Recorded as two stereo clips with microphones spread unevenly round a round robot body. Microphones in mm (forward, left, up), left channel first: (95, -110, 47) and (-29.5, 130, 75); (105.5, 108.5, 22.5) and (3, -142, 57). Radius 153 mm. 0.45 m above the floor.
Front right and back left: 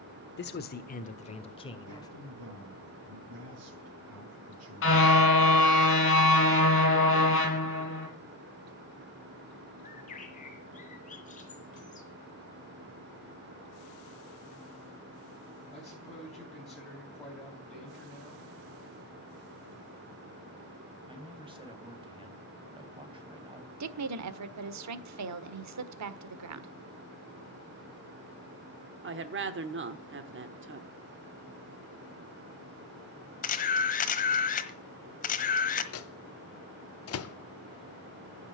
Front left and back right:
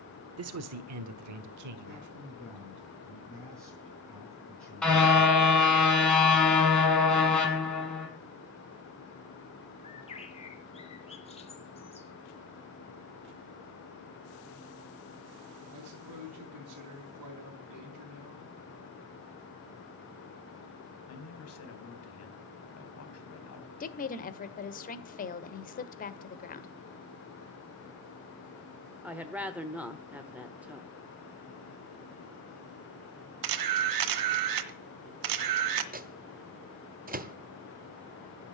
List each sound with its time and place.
0.4 s a man speaking: 90° right, 1.1 m; by 2.1 s 135° right, 1.8 m
1.9 s a man speaking: 155° left, 4 m
4.8 s a car horn: 20° right, 6 m
9.8 s a bird: straight ahead, 3.5 m
15.7 s a man speaking: 150° right, 3.5 m
21.1 s a man speaking: 45° left, 3.5 m
23.8 s a woman speaking: 120° left, 1.4 m
29.0 s a woman speaking: 160° left, 1.1 m
33.4 s a camera shutter: 125° right, 1.2 m
35.9 s a microwave: 50° right, 1.1 m